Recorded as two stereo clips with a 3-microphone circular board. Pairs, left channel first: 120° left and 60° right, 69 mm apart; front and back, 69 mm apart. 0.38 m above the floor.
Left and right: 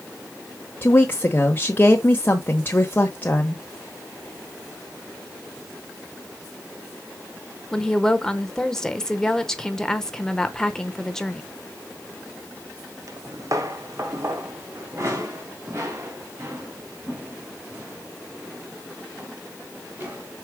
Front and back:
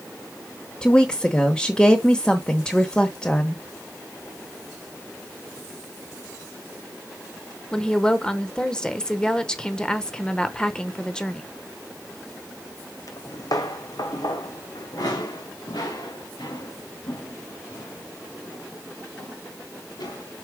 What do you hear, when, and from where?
0.8 s a woman speaking: 70° left, 1.1 m
7.7 s a woman speaking: 55° left, 0.9 m
13.1 s footsteps: 30° right, 1.1 m; by 20.3 s straight ahead, 4.5 m